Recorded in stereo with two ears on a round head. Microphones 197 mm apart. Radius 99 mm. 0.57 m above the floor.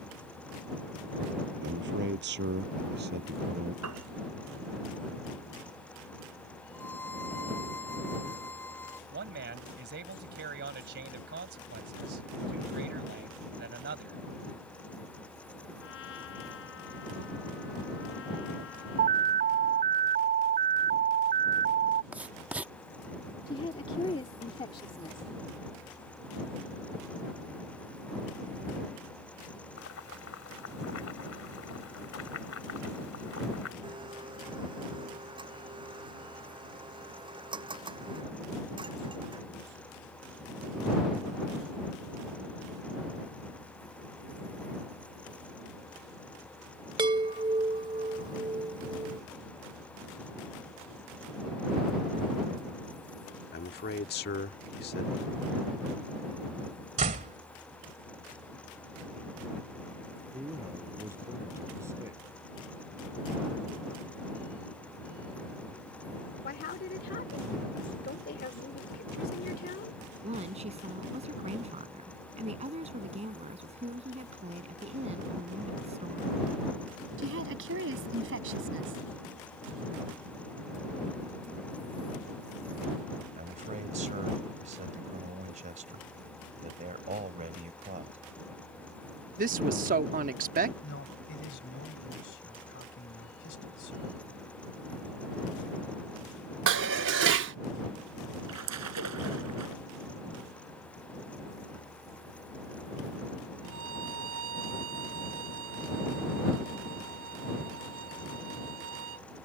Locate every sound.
1.6 s a man speaking: 55° right (ahead or behind); by 3.7 s 45° right (ahead or behind)
3.8 s a piano: 85° right
6.7 s a violin: 10° left (ahead or behind)
9.1 s a man speaking: 50° right (ahead or behind)
15.8 s a trumpet: 60° left (ahead or behind)
19.0 s an alarm: 40° right (ahead or behind)
22.1 s writing: 5° right (ahead or behind)
23.5 s a woman speaking: 25° left (ahead or behind)
29.8 s boiling: 65° left (ahead or behind)
33.8 s a blender: 25° right (ahead or behind)
47.0 s a chime: 20° right (ahead or behind)
53.5 s a man speaking: 50° left (ahead or behind)
57.0 s a door slam: 35° right (ahead or behind)
60.3 s a man speaking: 15° right (ahead or behind)
66.4 s a woman speaking: 45° left (ahead or behind)
70.2 s a woman speaking: 30° right (ahead or behind)
77.2 s a woman speaking: 60° right (ahead or behind)
83.4 s a man speaking: 35° right (ahead or behind)
89.4 s a woman speaking: 40° right (ahead or behind)
90.8 s a man speaking: 55° left (ahead or behind)
96.7 s dishes clattering: 60° right (ahead or behind)
98.5 s a splash: 85° right
103.6 s a violin: 70° right (ahead or behind)